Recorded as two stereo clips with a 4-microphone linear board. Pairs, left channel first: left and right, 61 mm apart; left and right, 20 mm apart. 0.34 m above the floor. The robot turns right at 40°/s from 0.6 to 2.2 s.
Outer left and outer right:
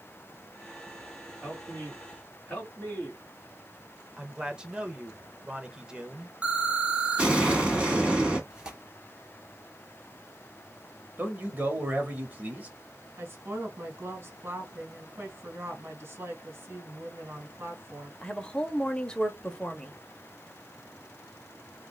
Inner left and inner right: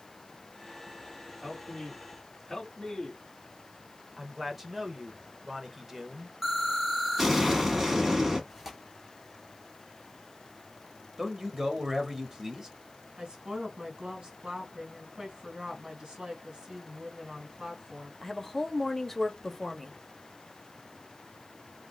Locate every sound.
1.4 s a man speaking: 15° right, 2 m; by 3.2 s 15° left, 2 m
4.2 s a man speaking: 15° right (ahead or behind), 0.8 m
6.4 s an explosion: 15° right (ahead or behind), 1.7 m
8.5 s tearing paper: 15° right (ahead or behind), 2.5 m
11.2 s a man speaking: 30° right (ahead or behind), 1.5 m
13.2 s a woman speaking: 45° right (ahead or behind), 2 m
18.2 s a woman speaking: 15° left (ahead or behind), 0.9 m